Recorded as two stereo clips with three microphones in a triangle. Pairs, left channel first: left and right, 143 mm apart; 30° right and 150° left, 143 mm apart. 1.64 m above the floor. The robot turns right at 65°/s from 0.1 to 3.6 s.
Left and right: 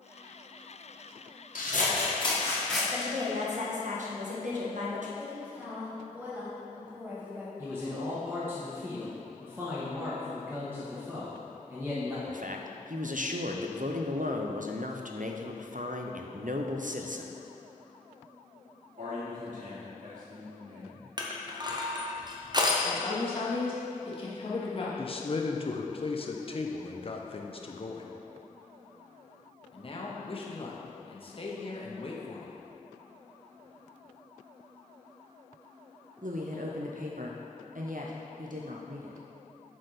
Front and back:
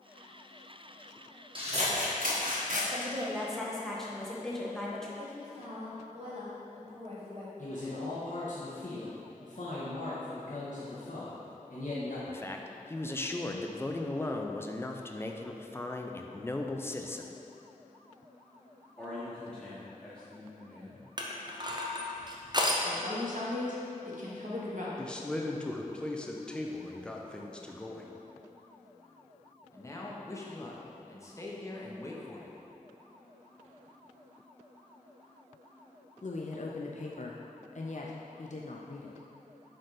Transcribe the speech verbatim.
But that satisfaction was embittered by much foul boiler and pour everywhere. It was in all parts of the field, a fine mark for the guns of the foe, and yet not. In fact, he was assured that voting alone was enough to make him a fine and noble citizen. Are you content, excellent man? It can hardly not. He slid into her place at the table and got things to going. And now, wish me luck, and stay here and wait for me. Louis had opened the paper, and yet he did not read it.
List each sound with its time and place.
1.6 s scissors: 100° left, 1.4 m; by 2.8 s straight behind, 1.4 m
2.9 s a woman speaking: 160° right, 1.3 m; by 5.1 s 115° right, 1.3 m
5.2 s a woman speaking: 170° right, 2.5 m
7.6 s a man speaking: 15° right, 1.2 m
12.3 s a man speaking: 105° right, 0.6 m
19.0 s a man speaking: 110° right, 2.5 m
21.2 s crushing: 150° right, 0.8 m
22.8 s a woman speaking: 135° left, 1.7 m
25.0 s a man speaking: 50° left, 0.7 m
29.7 s a man speaking: 40° left, 1.1 m
36.2 s a woman speaking: 65° right, 0.6 m